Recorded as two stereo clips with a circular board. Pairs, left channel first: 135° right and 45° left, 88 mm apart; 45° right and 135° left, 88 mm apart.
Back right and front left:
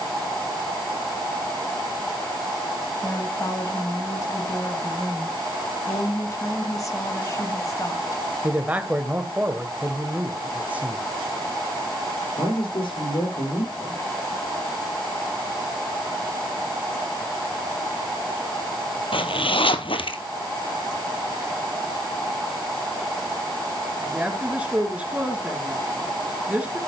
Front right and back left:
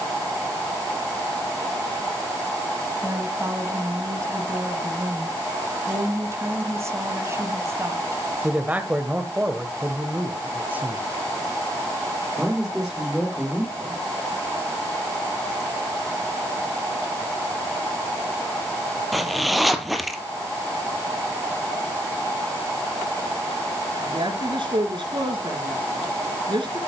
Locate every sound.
3.0 s a woman speaking: 175° right, 1.9 m
8.4 s a man speaking: 90° left, 1.1 m
12.4 s a man speaking: 145° right, 6.5 m
19.1 s a zipper: 135° right, 1.3 m
24.0 s a woman speaking: 120° left, 4 m